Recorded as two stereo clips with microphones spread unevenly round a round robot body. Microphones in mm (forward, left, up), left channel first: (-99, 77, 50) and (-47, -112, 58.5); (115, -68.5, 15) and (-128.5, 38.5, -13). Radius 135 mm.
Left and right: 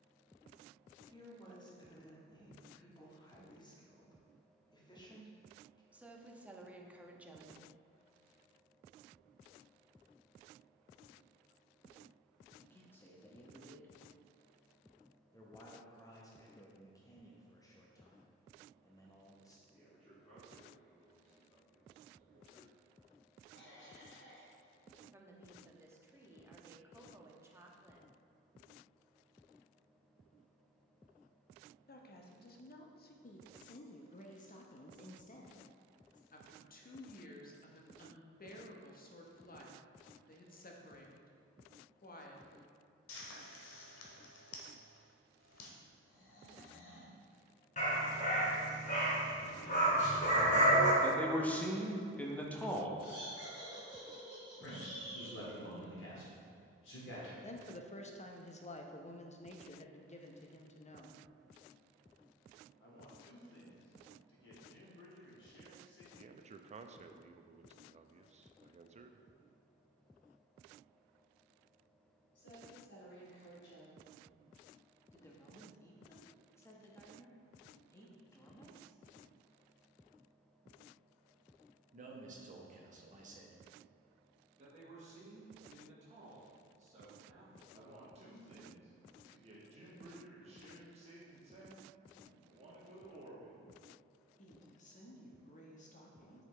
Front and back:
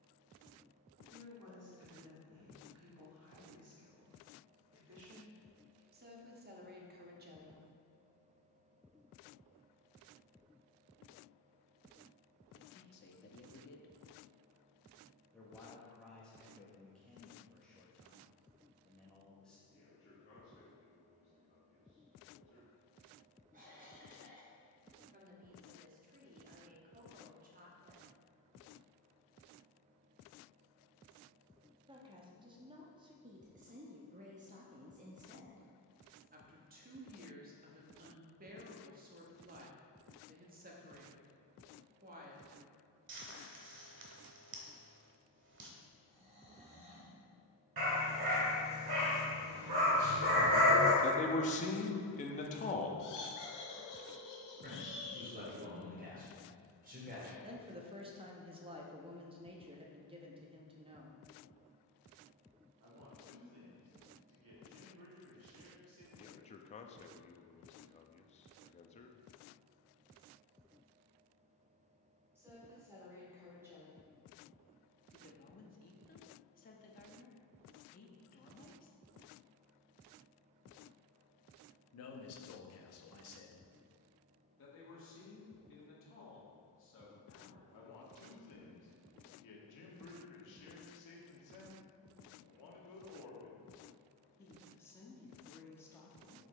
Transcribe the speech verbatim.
Here was evidently a people highly skilled. Condition? Serve with celery and currant jelly. Can't say that you did. Their wild cries echoed in the canyon for a short time, and then all disappeared. But your guards are able to see nothing. From the leaves of this tree are made cocoa and chocolate. Darkhat does not succeed at sending gray stockings instead. After two years of an unbearable sort of life, they had separated, quietly. And they were seen in Natal. Prince was left alone in the castle. Soongachi. Then for the first time in his life, a woman's nature had been given to him to know. I want two things. To get him rid of your sharing secret. Yeah, but you're constantly overlooking the obvious, I answered. Serve with celery and currant jelly. "We can always eat them," said the gardener. "Eat what?" "No, Missus Oldcastle," I said. That they were seen in Natal, South Africa. I want two things. To get Jim rid of your sharing safe and sound. I want to go to orbit. He didn't send you gray stockings.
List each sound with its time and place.
1.1 s a woman speaking: 170° left, 2.0 m
5.9 s a woman speaking: 160° right, 1.0 m
12.6 s a man speaking: 30° left, 0.8 m
15.3 s a man speaking: 75° left, 0.8 m
19.7 s a man speaking: 40° left, 1.7 m
23.5 s a cough: 100° left, 2 m
25.1 s a woman speaking: 150° right, 1.2 m
31.9 s a woman speaking: 95° left, 0.7 m
33.2 s a woman speaking: 120° left, 0.7 m
36.3 s a woman speaking: 115° left, 1.0 m
43.1 s frying: 105° left, 0.9 m
46.0 s snoring: 90° left, 1.3 m
47.8 s a dog barking: 155° left, 2.5 m
51.0 s a man speaking: 30° left, 0.7 m
53.0 s laughter: 5° right, 2.0 m
54.6 s a man speaking: 100° left, 2 m
57.4 s a man speaking: 110° left, 0.7 m
62.8 s a man speaking: 125° left, 2.5 m
66.1 s a man speaking: 80° right, 0.5 m
72.3 s a woman speaking: 75° left, 1.9 m
75.1 s a woman speaking: 35° left, 0.8 m
81.9 s a man speaking: 35° right, 0.9 m
84.6 s a man speaking: 40° right, 1.4 m
87.7 s a man speaking: 15° right, 1.3 m
94.4 s a woman speaking: 60° left, 0.9 m